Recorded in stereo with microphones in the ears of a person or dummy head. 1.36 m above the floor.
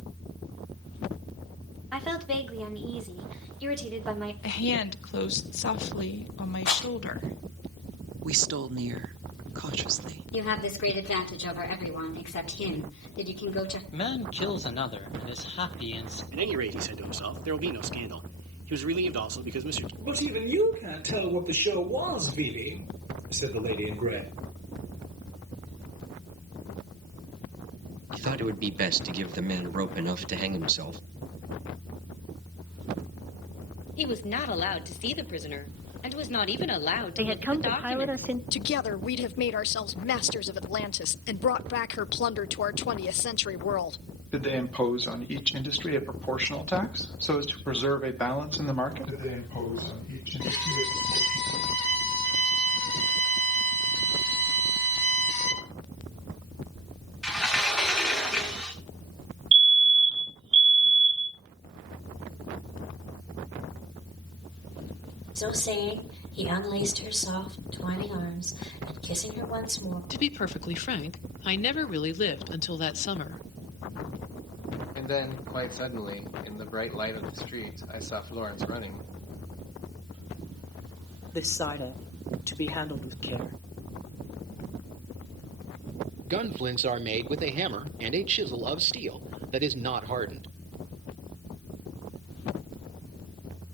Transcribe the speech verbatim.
I felt vaguely uneasy, irritated by my... A hand closed softly on my shoulder. We stole near, cautiously. You have this great advantage over everyone except him, that you can go to... Man kills another and is happy and... At any rate, he said to himself, there will be no scandal. He was relieved also because Mister But even you can't tell what the show was, Vivi, said the lady in grey. I thought it would be best to give the man rope enough to hang himself. He was not allowed to see the prisoner, and was not even allowed to get the documents. Together, we'd have made ourselves masters of Atlantis and brought back her plunder to our twentieth century world. Did they impose on each industry a proportional tax so as to preserve a balance in the market? Did they impose on each industry a proportional tax? So saying, he unlaced her soft, twining arms, and kissing her once more. To be perfectly frank, I never really lived until that summer. And then, quite suddenly, in the bright light of the street, I saw Florence running. This cider, to be handled with care. Gunflints are made with a hammer and a chisel of steel that is not hardened.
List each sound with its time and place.
1.9 s a woman speaking: 5° left (ahead or behind), 4 m
4.4 s a woman speaking: 60° left (ahead or behind), 1.2 m
6.7 s a rattle: 50° left (ahead or behind), 3.5 m
8.2 s a woman speaking: 65° right (ahead or behind), 0.8 m
10.3 s a woman speaking: 65° left (ahead or behind), 3 m
13.9 s a man speaking: 40° left (ahead or behind), 1.3 m
16.3 s a man speaking: 75° right (ahead or behind), 0.9 m
20.0 s a man speaking: 35° right (ahead or behind), 5 m
28.1 s a man speaking: 45° right (ahead or behind), 1.1 m
34.0 s a woman speaking: 40° left (ahead or behind), 1.3 m
37.2 s a woman speaking: 5° right (ahead or behind), 1.0 m
38.5 s a woman speaking: 55° left (ahead or behind), 0.5 m
44.3 s a man speaking: 10° left (ahead or behind), 2.5 m
49.1 s a man speaking: 25° left (ahead or behind), 8.5 m
50.4 s a violin: 65° left (ahead or behind), 4.5 m
57.2 s a sliding door: 5° left (ahead or behind), 2.5 m
59.5 s a fire alarm: 20° right (ahead or behind), 0.7 m
65.3 s a woman speaking: 30° left (ahead or behind), 5.5 m
70.1 s a woman speaking: 40° left (ahead or behind), 0.7 m
75.0 s a man speaking: 30° left (ahead or behind), 1.9 m
81.3 s a woman speaking: 15° left (ahead or behind), 1.3 m
86.2 s a man speaking: 40° right (ahead or behind), 0.9 m